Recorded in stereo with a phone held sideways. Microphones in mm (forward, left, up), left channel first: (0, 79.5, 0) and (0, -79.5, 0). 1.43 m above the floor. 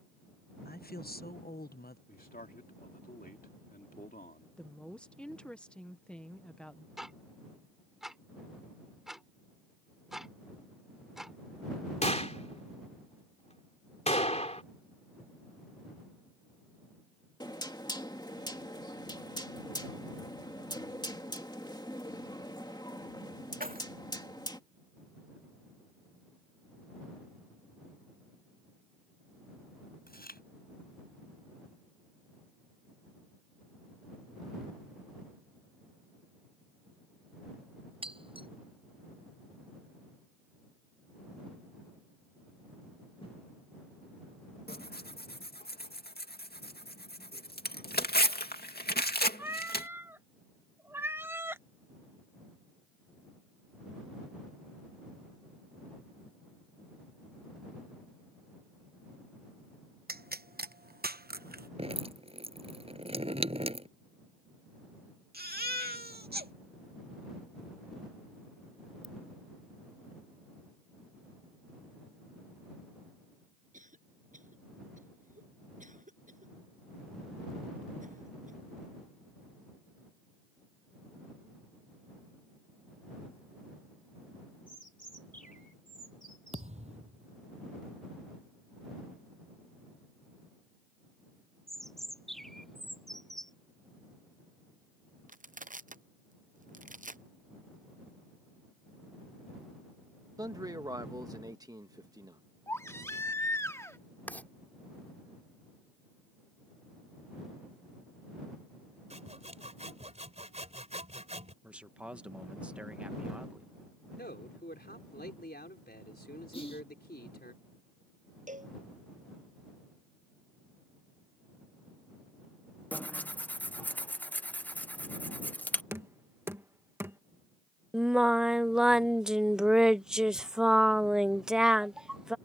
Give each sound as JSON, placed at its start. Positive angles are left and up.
{"t": 0.7, "sound": "a woman speaking", "side_deg": 75}
{"t": 2.1, "sound": "a man speaking", "side_deg": 65}
{"t": 4.6, "sound": "a woman speaking", "side_deg": 5}
{"t": 7.0, "sound": "ticking", "side_deg": 0}
{"t": 12.0, "sound": "a gunshot", "side_deg": 45}
{"t": 17.4, "sound": "knocking", "side_deg": 25}
{"t": 23.6, "sound": "keys jangling", "side_deg": -65}
{"t": 30.1, "sound": "chewing", "side_deg": 70}
{"t": 38.0, "sound": "breaking glass", "side_deg": -35}
{"t": 43.2, "sound": "a whoosh", "side_deg": 35}
{"t": 44.7, "sound": "tearing paper", "side_deg": 80}
{"t": 49.4, "sound": "a cat meowing", "side_deg": -15}
{"t": 60.1, "sound": "a pop", "side_deg": -75}
{"t": 61.8, "sound": "dripping", "side_deg": -40}
{"t": 65.3, "sound": "a baby crying", "side_deg": -75}
{"t": 69.0, "sound": "a ringtone", "side_deg": 30}
{"t": 73.7, "sound": "a cough", "side_deg": -55}
{"t": 84.7, "sound": "a bird", "side_deg": 60}
{"t": 86.5, "sound": "a thud", "side_deg": -45}
{"t": 91.7, "sound": "a bird", "side_deg": 0}
{"t": 95.3, "sound": "crushing", "side_deg": -55}
{"t": 100.4, "sound": "a man speaking", "side_deg": -25}
{"t": 102.7, "sound": "a baby crying", "side_deg": 15}
{"t": 104.3, "sound": "writing", "side_deg": 10}
{"t": 109.1, "sound": "sawing", "side_deg": -45}
{"t": 111.6, "sound": "a man speaking", "side_deg": -5}
{"t": 114.2, "sound": "a man speaking", "side_deg": 85}
{"t": 116.5, "sound": "whispering", "side_deg": 35}
{"t": 118.5, "sound": "a cowbell", "side_deg": -50}
{"t": 122.9, "sound": "tearing paper", "side_deg": 10}
{"t": 125.9, "sound": "knocking", "side_deg": -15}
{"t": 127.9, "sound": "singing", "side_deg": -5}